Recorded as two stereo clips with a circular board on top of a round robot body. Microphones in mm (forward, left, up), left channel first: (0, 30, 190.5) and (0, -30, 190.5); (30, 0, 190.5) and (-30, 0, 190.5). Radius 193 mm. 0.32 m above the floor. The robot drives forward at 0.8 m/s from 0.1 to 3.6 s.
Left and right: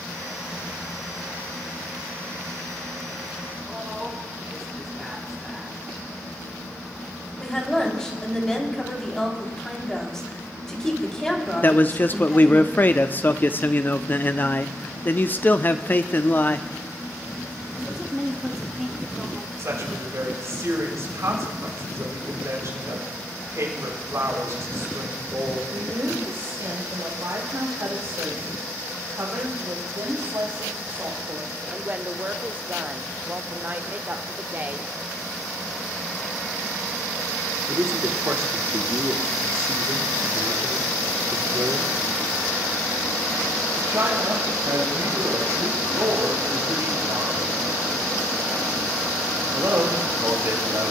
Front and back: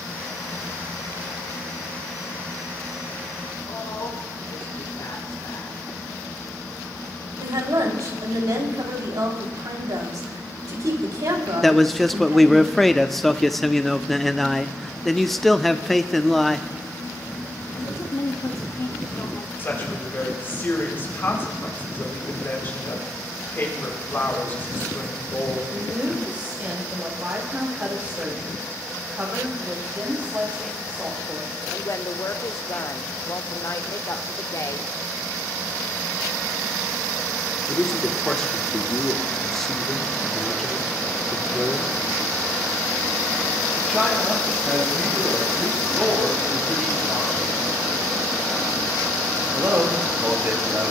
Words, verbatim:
They had lunch, and the men covered the elk with pine guns to keep the camp robbers. That was just what we were afraid of, Sofia Semyonovna and I. Then you still have faith in life. It's actually the very serious consequences of the invention of paper flowers to string gold. The noose was spun from a five-pound cut of sodium, covered with thin slices of salt pork. And when the work is done, won't the night make up for the day? So this is the question for you, Susan, imagine, the third. China has resources more than British power. Hello?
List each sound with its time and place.
3.7 s a woman speaking: straight ahead, 5.5 m
7.4 s a woman speaking: 170° left, 4.5 m
11.6 s a man speaking: 85° left, 0.9 m
17.8 s a woman speaking: 10° right, 1.4 m
19.6 s a woman speaking: 55° right, 5.5 m
25.7 s a woman speaking: 120° right, 4 m
31.7 s a woman speaking: 35° right, 1.4 m
37.7 s a man speaking: 80° right, 2.0 m
43.9 s a man speaking: 95° right, 3.5 m
49.5 s a man speaking: 130° right, 4 m